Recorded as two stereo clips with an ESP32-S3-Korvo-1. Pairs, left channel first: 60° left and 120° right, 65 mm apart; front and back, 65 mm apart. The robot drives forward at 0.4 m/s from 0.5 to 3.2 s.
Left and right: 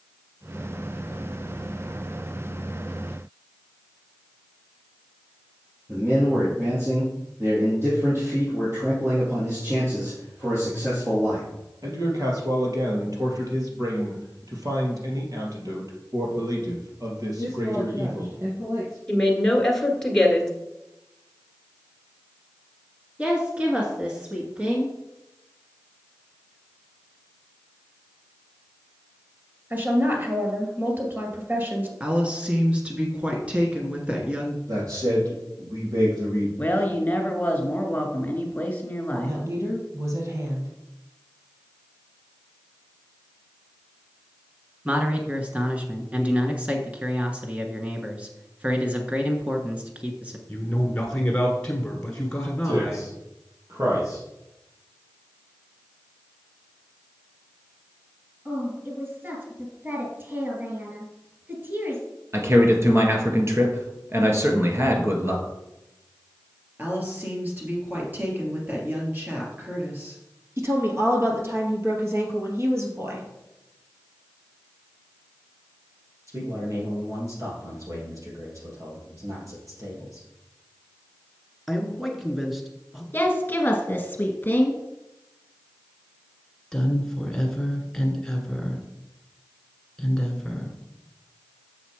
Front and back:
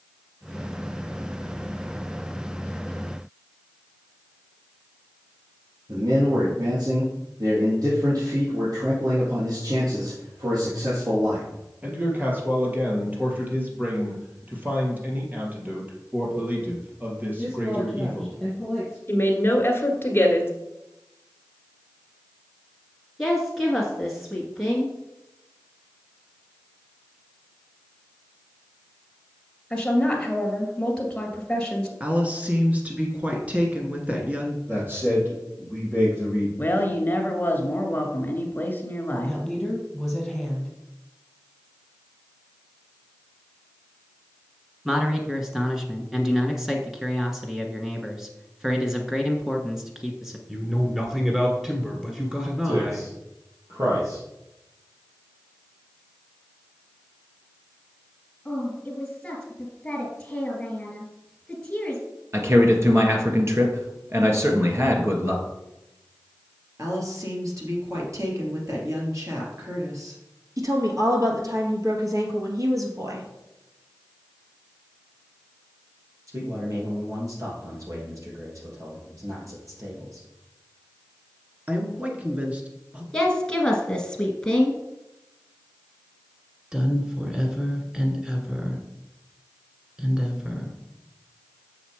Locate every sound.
5.9 s a man speaking: 170° right, 3 m
11.8 s a man speaking: 120° right, 2.5 m
17.4 s a woman speaking: 90° right, 3.5 m
19.1 s a woman speaking: 15° right, 1.6 m
23.2 s a woman speaking: 90° right, 1.7 m
29.7 s a woman speaking: 75° right, 2 m
32.0 s a woman speaking: 155° right, 1.3 m
34.7 s a man speaking: 125° right, 4 m
36.6 s a man speaking: 20° left, 1.5 m
39.2 s a woman speaking: 90° right, 2.5 m
44.9 s a man speaking: 110° right, 1.2 m
50.5 s a man speaking: 120° left, 1.3 m
52.6 s a man speaking: 155° right, 2.5 m
58.5 s a woman speaking: 75° right, 2.5 m
62.3 s a man speaking: 150° right, 1.6 m
66.8 s a woman speaking: 175° right, 2.5 m
70.6 s a woman speaking: 160° right, 2 m
76.3 s a man speaking: 150° right, 3.5 m
81.7 s a man speaking: 155° left, 1.3 m
83.1 s a woman speaking: 65° left, 1.5 m
86.7 s a woman speaking: 130° left, 1.5 m